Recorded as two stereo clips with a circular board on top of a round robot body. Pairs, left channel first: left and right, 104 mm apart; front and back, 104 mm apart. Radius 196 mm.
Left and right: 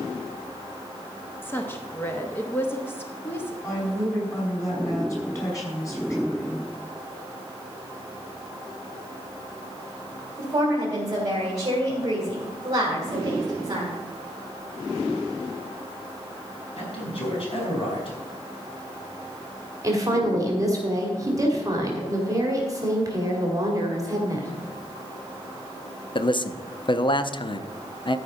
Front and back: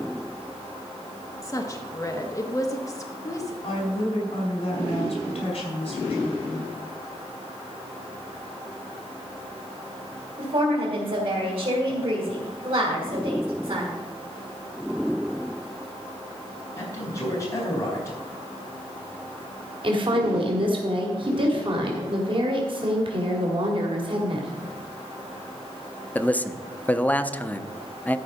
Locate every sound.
1.4 s a woman speaking: 35° left, 1.3 m
3.6 s a woman speaking: 30° left, 5 m
10.4 s a woman speaking: 145° right, 3 m
16.8 s a man speaking: 60° left, 4 m
19.8 s a woman speaking: 145° right, 2.5 m
26.1 s a man speaking: 70° left, 0.9 m